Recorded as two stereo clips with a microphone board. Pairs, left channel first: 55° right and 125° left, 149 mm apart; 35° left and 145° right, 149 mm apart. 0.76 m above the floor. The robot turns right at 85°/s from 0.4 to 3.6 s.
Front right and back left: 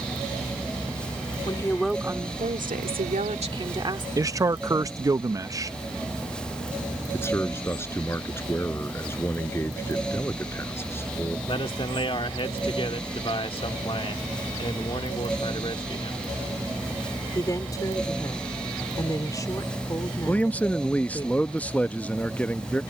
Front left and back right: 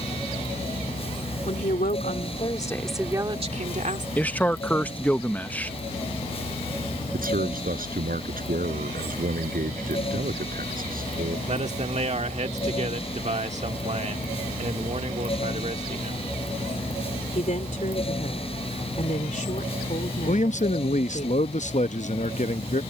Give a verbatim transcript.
When he awoke on Thursday, so Yelich came to ask. Ishtar cursed Gilgamesh. It serves thus to mark its wearer as one engaged in delicate tasks. Or... Let us then lay our heads together to devise some plan, and in the morning we'll try to rescue him. He then turned to him, and made a short, cold Williamson and Lease load the sledges and are getting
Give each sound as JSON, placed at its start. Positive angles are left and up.
{"t": 1.4, "sound": "a woman speaking", "azimuth_deg": 0}
{"t": 4.2, "sound": "a man speaking", "azimuth_deg": 100}
{"t": 7.1, "sound": "a man speaking", "azimuth_deg": -130}
{"t": 11.5, "sound": "a man speaking", "azimuth_deg": -105}
{"t": 17.4, "sound": "a woman speaking", "azimuth_deg": 10}
{"t": 20.3, "sound": "a man speaking", "azimuth_deg": 25}